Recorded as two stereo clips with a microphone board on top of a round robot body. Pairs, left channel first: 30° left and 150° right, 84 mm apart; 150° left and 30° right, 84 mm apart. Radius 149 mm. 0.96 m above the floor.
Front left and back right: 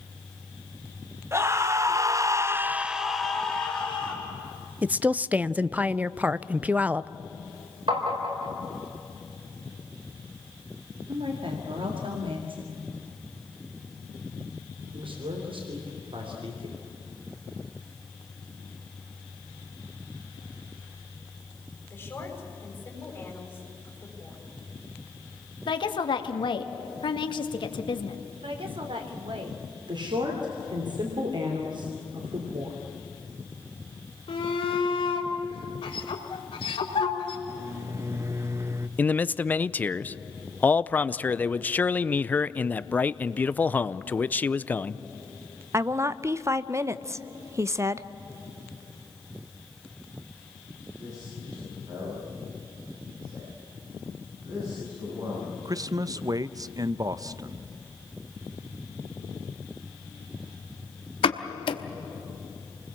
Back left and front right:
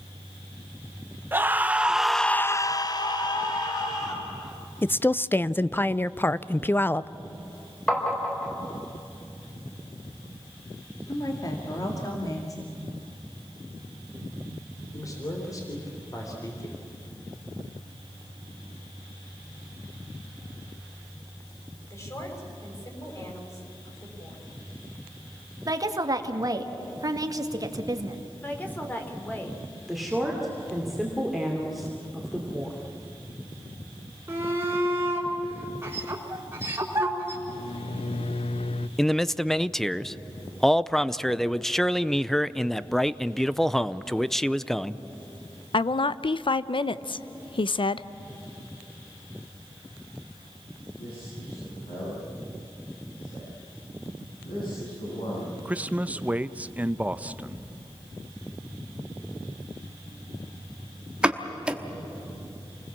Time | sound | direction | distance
1.3 | a scream | 95° right | 2 m
4.8 | a woman speaking | 170° left | 0.7 m
7.9 | tapping | 130° right | 6 m
11.1 | a woman speaking | 160° right | 2.5 m
14.9 | a man speaking | 160° right | 3.5 m
21.9 | a woman speaking | 95° left | 7 m
25.7 | a woman speaking | 15° left | 2.5 m
28.4 | a woman speaking | 140° right | 3.5 m
29.9 | a woman speaking | 120° right | 2.5 m
34.3 | a shout | 35° left | 4 m
37.5 | a microwave | 150° left | 0.5 m
39.0 | a man speaking | 70° left | 0.7 m
45.7 | a woman speaking | 155° left | 0.8 m
51.0 | a man speaking | 160° left | 8.5 m
55.6 | a man speaking | 105° right | 0.6 m
61.2 | a pop | 50° left | 0.9 m